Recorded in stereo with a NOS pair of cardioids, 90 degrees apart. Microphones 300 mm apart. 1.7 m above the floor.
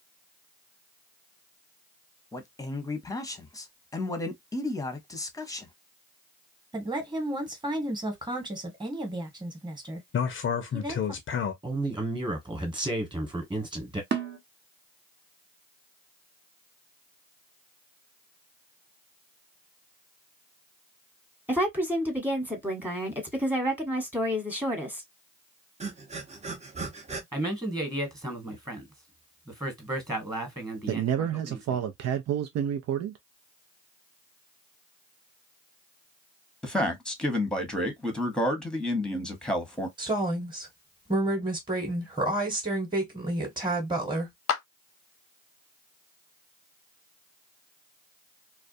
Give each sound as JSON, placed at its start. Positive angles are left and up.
{"t": 2.3, "sound": "a man speaking", "azimuth_deg": 10, "distance_m": 0.8}
{"t": 6.7, "sound": "a woman speaking", "azimuth_deg": -15, "distance_m": 1.3}
{"t": 10.1, "sound": "a man speaking", "azimuth_deg": 40, "distance_m": 0.6}
{"t": 11.6, "sound": "a man speaking", "azimuth_deg": -15, "distance_m": 1.3}
{"t": 14.1, "sound": "a snare drum", "azimuth_deg": -40, "distance_m": 0.9}
{"t": 21.5, "sound": "a woman speaking", "azimuth_deg": -5, "distance_m": 1.1}
{"t": 25.8, "sound": "breathing", "azimuth_deg": -25, "distance_m": 0.8}
{"t": 27.3, "sound": "a man speaking", "azimuth_deg": -10, "distance_m": 1.3}
{"t": 30.9, "sound": "a man speaking", "azimuth_deg": -60, "distance_m": 0.5}
{"t": 36.6, "sound": "a man speaking", "azimuth_deg": 0, "distance_m": 0.9}
{"t": 40.0, "sound": "a woman speaking", "azimuth_deg": -15, "distance_m": 1.2}
{"t": 44.5, "sound": "a clap", "azimuth_deg": 50, "distance_m": 0.7}